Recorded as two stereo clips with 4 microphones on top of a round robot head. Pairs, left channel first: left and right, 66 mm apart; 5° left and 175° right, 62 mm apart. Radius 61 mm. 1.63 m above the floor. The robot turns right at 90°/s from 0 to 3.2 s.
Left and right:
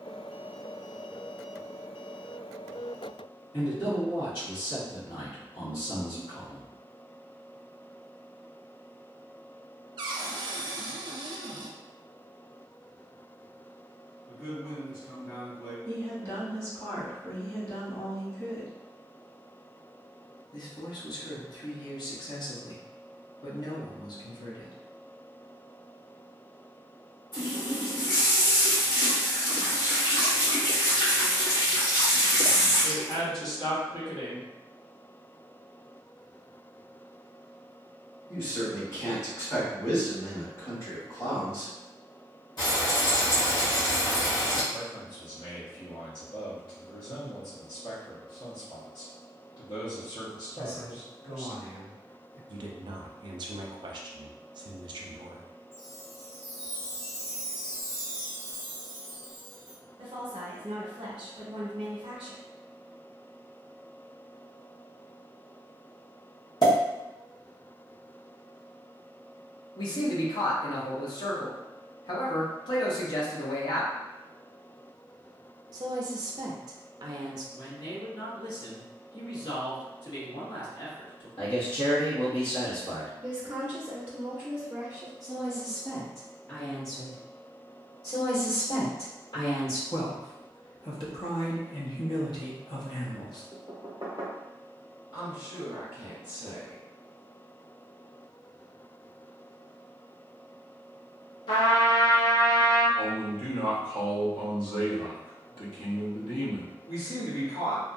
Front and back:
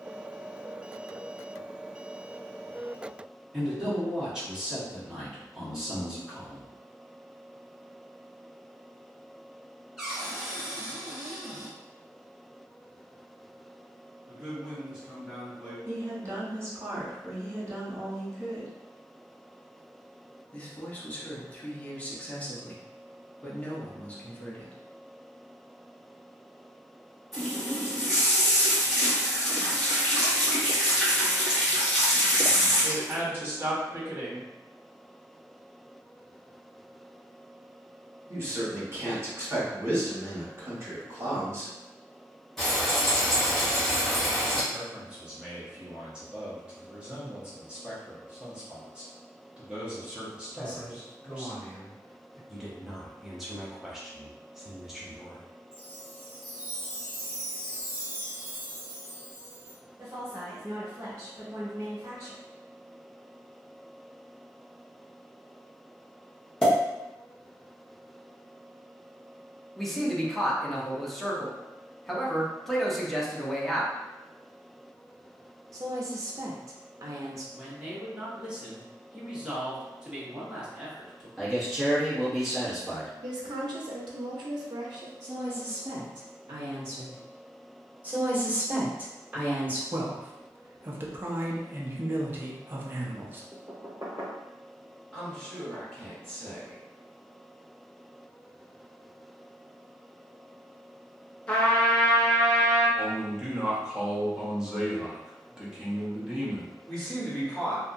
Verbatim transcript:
And a double watch was set that night on the Sons of Colin. The good wind has come down at late. He had done his part, for he had done all he could. This voice was heard three years successively, but no one was converted. They had to stop picketing. You certainly can't expect wisdom in a country of clowns. Reference was made a few lines above to the resemblance of the specter of sunspots to those of certain stars. Go on, Aaron. You did not answer my question, said Mister Moore. The false eye is not of flesh, but one of manufacture. We seem to be caught in a hopeless circle. However, Plato suggested a way out. So I suspect, I answered. When they would not listen, he resolved to make one last effort to... I guess charity will be satisfied. He was conscious of tumultuous rush. So I suspect, I answered. So I suspect, I answered. twelve. Of the pride and humility of animals. I'm sure I can't say. Only do not call upon Zadok, the king of the demon. We seem to be caught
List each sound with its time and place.
3.5 s a man speaking: 110° left, 1.4 m
10.0 s a cupboard door: 90° right, 0.5 m
14.3 s a man speaking: 110° left, 1.6 m
15.8 s a woman speaking: 145° left, 1.5 m
20.5 s a man speaking: 75° left, 0.9 m
27.3 s a running tap: 95° left, 1.5 m
32.8 s a woman speaking: 135° left, 1.1 m
38.3 s a man speaking: 140° left, 1.5 m
42.6 s frying: 90° left, 1.1 m
44.7 s a man speaking: 115° left, 0.9 m
50.5 s a man speaking: 85° left, 1.9 m
52.5 s a woman speaking: 85° right, 0.5 m
55.7 s a chime: 145° left, 1.5 m
60.0 s a woman speaking: 110° right, 0.8 m
66.6 s a pop: 80° left, 0.9 m
69.8 s a man speaking: 95° left, 0.8 m
75.7 s a woman speaking: 125° right, 0.5 m
77.5 s a man speaking: 110° left, 1.3 m
81.4 s a man speaking: 100° left, 1.3 m
83.2 s a woman speaking: 165° right, 0.6 m
85.2 s a woman speaking: 170° left, 1.0 m
88.0 s a woman speaking: 120° left, 1.5 m
89.9 s a man speaking: 130° left, 0.6 m
93.5 s knocking: 125° right, 0.8 m
95.1 s a woman speaking: 95° left, 1.9 m
101.5 s a trumpet: 80° left, 0.8 m
103.0 s a man speaking: 110° left, 1.0 m
106.9 s a man speaking: 90° left, 1.6 m